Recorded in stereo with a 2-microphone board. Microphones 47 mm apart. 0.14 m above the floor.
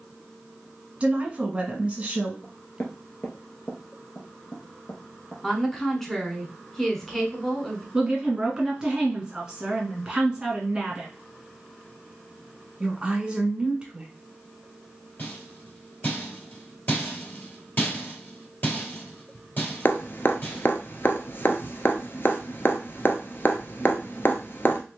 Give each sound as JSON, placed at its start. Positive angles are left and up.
{"t": 1.0, "sound": "a woman speaking", "side_deg": -20, "distance_m": 1.2}
{"t": 2.4, "sound": "knocking", "side_deg": 35, "distance_m": 1.6}
{"t": 5.4, "sound": "a woman speaking", "side_deg": 10, "distance_m": 1.1}
{"t": 7.9, "sound": "a woman speaking", "side_deg": -15, "distance_m": 1.6}
{"t": 12.8, "sound": "a woman speaking", "side_deg": -20, "distance_m": 1.1}
{"t": 15.2, "sound": "a rattle", "side_deg": 45, "distance_m": 1.9}
{"t": 19.9, "sound": "dripping", "side_deg": 50, "distance_m": 0.8}